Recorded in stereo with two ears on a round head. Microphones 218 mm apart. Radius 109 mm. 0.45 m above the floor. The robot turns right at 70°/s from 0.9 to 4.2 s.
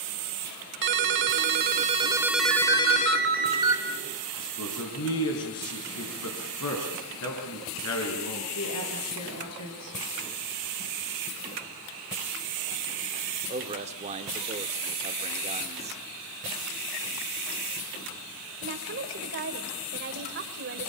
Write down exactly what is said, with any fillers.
So he is received, but first, help me carry along the atmosphere alters. Oberest winds the bullets from covering guns. Now come into the garden that I can talk to you under the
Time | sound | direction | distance
0.8 | a ringtone | 105° right | 1.0 m
2.4 | a ringtone | 105° right | 2.5 m
4.4 | a man speaking | 65° left (ahead or behind) | 5.5 m
8.6 | a woman speaking | 70° left (ahead or behind) | 7 m
13.5 | a man speaking | 25° right (ahead or behind) | 1.2 m
18.6 | a woman speaking | 45° right (ahead or behind) | 2.0 m